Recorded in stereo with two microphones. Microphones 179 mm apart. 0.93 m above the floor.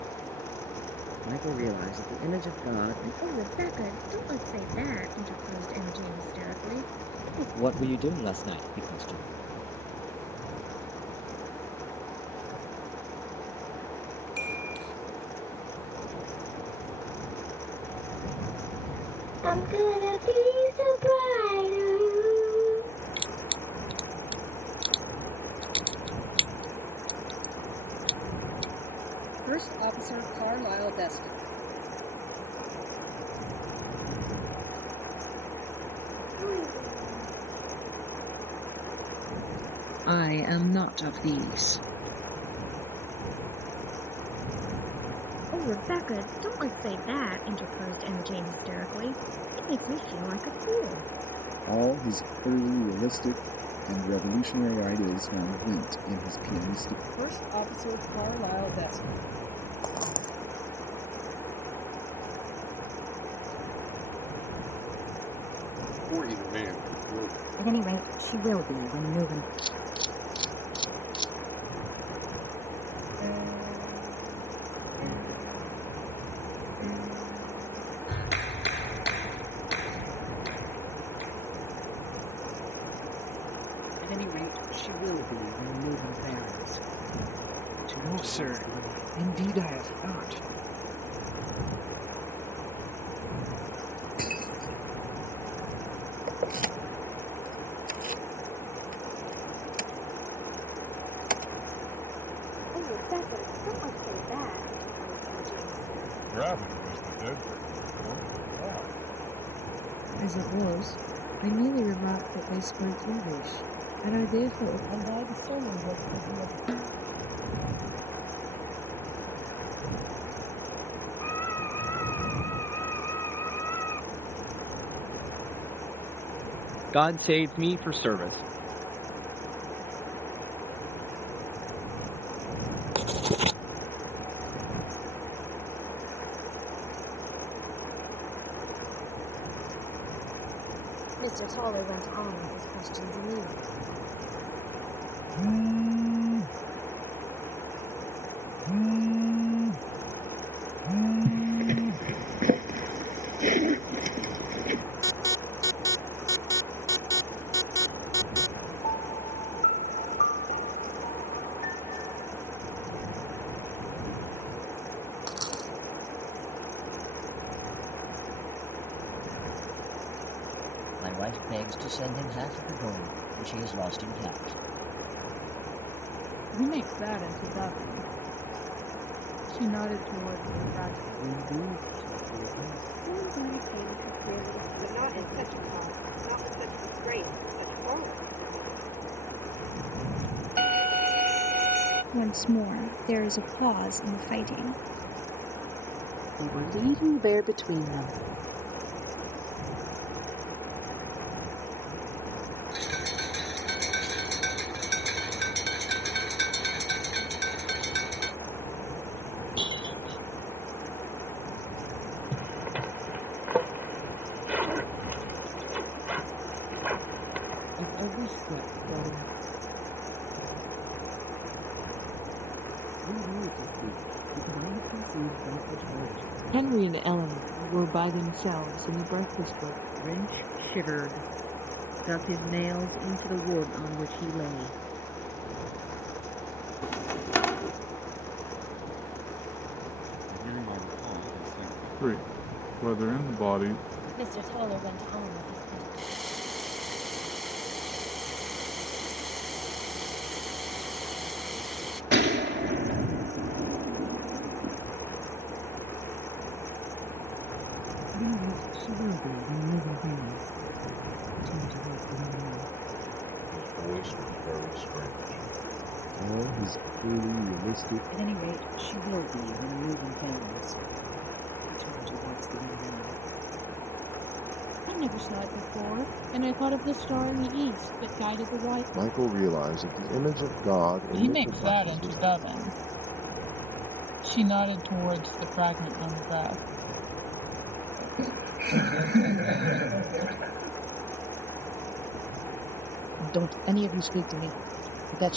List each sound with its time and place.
1.2 s a man speaking: 60° right (ahead or behind)
3.2 s a woman speaking: 85° right
7.5 s a man speaking: 30° left (ahead or behind)
14.4 s a chime: 75° right (ahead or behind)
19.4 s singing: 10° right (ahead or behind)
23.2 s crushing: 30° right (ahead or behind)
29.5 s a woman speaking: 55° right (ahead or behind)
36.4 s a child speaking: 15° right (ahead or behind)
40.1 s a woman speaking: 75° left (ahead or behind)
45.5 s a woman speaking: 5° left (ahead or behind)
51.7 s a man speaking: 55° left (ahead or behind)
57.2 s a woman speaking: 45° left (ahead or behind)
59.8 s a dropped coin: 25° left (ahead or behind)
66.1 s a man speaking: 5° left (ahead or behind)
67.6 s a woman speaking: 15° left (ahead or behind)
69.6 s a camera shutter: 30° left (ahead or behind)
73.2 s a piano: 85° right
78.1 s a clap: 85° left
84.0 s a woman speaking: 75° left (ahead or behind)
88.0 s a man speaking: 5° left (ahead or behind)
94.2 s breaking glass: 55° right (ahead or behind)
96.3 s keys jangling: 50° right (ahead or behind)
102.7 s a woman speaking: 5° left (ahead or behind)
106.3 s a man speaking: centre (ahead or behind)
110.2 s a woman speaking: 65° left (ahead or behind)
114.9 s a woman speaking: 35° right (ahead or behind)
116.7 s a snare drum: centre (ahead or behind)
121.2 s a scream: 15° left (ahead or behind)
126.9 s a man speaking: 5° right (ahead or behind)
132.9 s writing: 35° right (ahead or behind)
141.2 s a woman speaking: 20° left (ahead or behind)
145.3 s a phone buzzing: 10° left (ahead or behind)
151.2 s a zipper: 50° right (ahead or behind)
155.0 s an alarm: 15° left (ahead or behind)
158.8 s a piano: 45° left (ahead or behind)
165.3 s a dropped coin: 25° right (ahead or behind)
171.0 s a man speaking: centre (ahead or behind)
176.5 s a woman speaking: 5° left (ahead or behind)
181.1 s a man speaking: 30° right (ahead or behind)
183.1 s a woman speaking: 65° left (ahead or behind)
184.8 s a woman speaking: 45° right (ahead or behind)
190.6 s a violin: 55° right (ahead or behind)
192.1 s a woman speaking: 55° left (ahead or behind)
196.4 s a woman speaking: 25° right (ahead or behind)
202.7 s a bird: 75° right (ahead or behind)
209.6 s breaking glass: 25° right (ahead or behind)
212.3 s a zipper: 10° right (ahead or behind)
217.8 s a woman speaking: 35° right (ahead or behind)
223.0 s a man speaking: 30° right (ahead or behind)
226.5 s a woman speaking: 30° right (ahead or behind)
230.0 s a woman speaking: 10° left (ahead or behind)
236.8 s a crack: 15° left (ahead or behind)
240.3 s a man speaking: 45° right (ahead or behind)
242.0 s a man speaking: 5° left (ahead or behind)
244.2 s a woman speaking: 40° right (ahead or behind)
245.9 s a running tap: centre (ahead or behind)
252.1 s a gunshot: 75° right (ahead or behind)
258.1 s a woman speaking: 85° right
263.5 s a man speaking: centre (ahead or behind)
266.2 s a man speaking: 50° right (ahead or behind)
268.1 s a woman speaking: 40° left (ahead or behind)
274.9 s a woman speaking: 35° right (ahead or behind)
278.9 s a man speaking: 25° right (ahead or behind)
281.1 s a woman speaking: 35° right (ahead or behind)
288.0 s laughter: 75° right (ahead or behind)
293.2 s a man speaking: 25° right (ahead or behind)